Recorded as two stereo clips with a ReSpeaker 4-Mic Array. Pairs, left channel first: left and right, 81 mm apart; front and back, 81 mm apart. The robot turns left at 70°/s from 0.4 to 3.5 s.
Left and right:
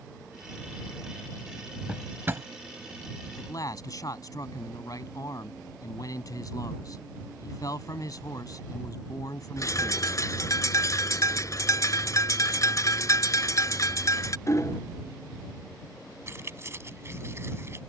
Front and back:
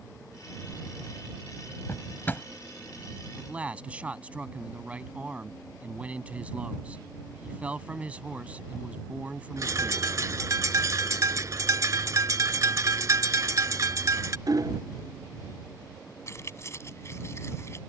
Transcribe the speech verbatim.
At last a shot struck him in the right arm and went into his lungs. He fell from his horse and was borne from the field.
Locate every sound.
1.9 s a drawer: 20° right; by 2.5 s 60° right
3.4 s a man speaking: 120° left; by 10.1 s 110° left
9.6 s a bird: 135° left
14.5 s hammering: 140° left
16.3 s keys jangling: 45° right